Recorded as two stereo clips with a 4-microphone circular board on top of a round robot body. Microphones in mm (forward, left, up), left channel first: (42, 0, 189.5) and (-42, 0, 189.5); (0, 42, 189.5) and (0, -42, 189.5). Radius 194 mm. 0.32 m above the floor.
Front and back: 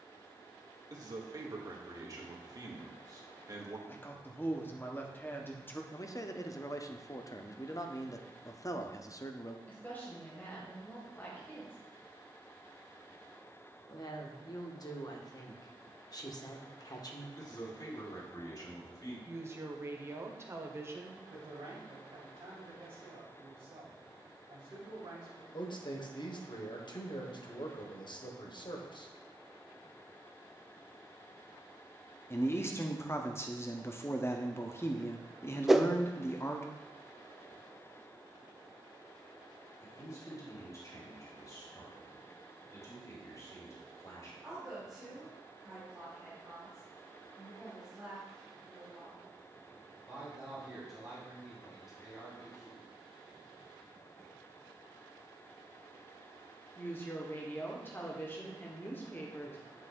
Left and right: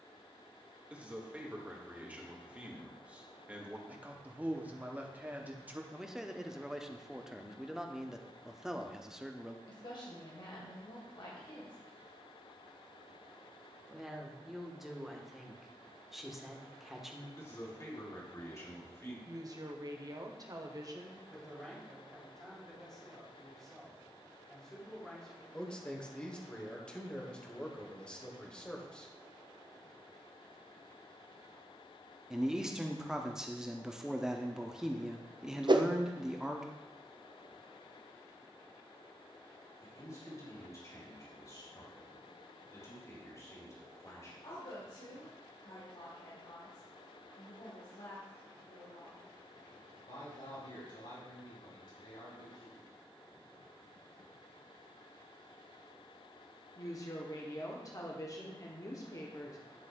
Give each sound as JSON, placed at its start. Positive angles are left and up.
{"t": 0.9, "sound": "a man speaking", "azimuth_deg": -160, "distance_m": 2.5}
{"t": 3.9, "sound": "a man speaking", "azimuth_deg": -35, "distance_m": 1.4}
{"t": 5.9, "sound": "a man speaking", "azimuth_deg": -10, "distance_m": 1.1}
{"t": 9.7, "sound": "a woman speaking", "azimuth_deg": 65, "distance_m": 2.5}
{"t": 13.9, "sound": "a woman speaking", "azimuth_deg": -5, "distance_m": 1.8}
{"t": 17.4, "sound": "a man speaking", "azimuth_deg": 40, "distance_m": 3.5}
{"t": 19.2, "sound": "a woman speaking", "azimuth_deg": -125, "distance_m": 1.5}
{"t": 21.3, "sound": "a man speaking", "azimuth_deg": 175, "distance_m": 3.0}
{"t": 25.5, "sound": "a man speaking", "azimuth_deg": 10, "distance_m": 1.8}
{"t": 32.3, "sound": "a man speaking", "azimuth_deg": -10, "distance_m": 1.1}
{"t": 35.7, "sound": "a whoosh", "azimuth_deg": -95, "distance_m": 0.9}
{"t": 39.8, "sound": "a man speaking", "azimuth_deg": 45, "distance_m": 3.0}
{"t": 44.4, "sound": "a woman speaking", "azimuth_deg": 95, "distance_m": 3.5}
{"t": 50.1, "sound": "a man speaking", "azimuth_deg": 95, "distance_m": 4.0}
{"t": 56.8, "sound": "a woman speaking", "azimuth_deg": 55, "distance_m": 1.6}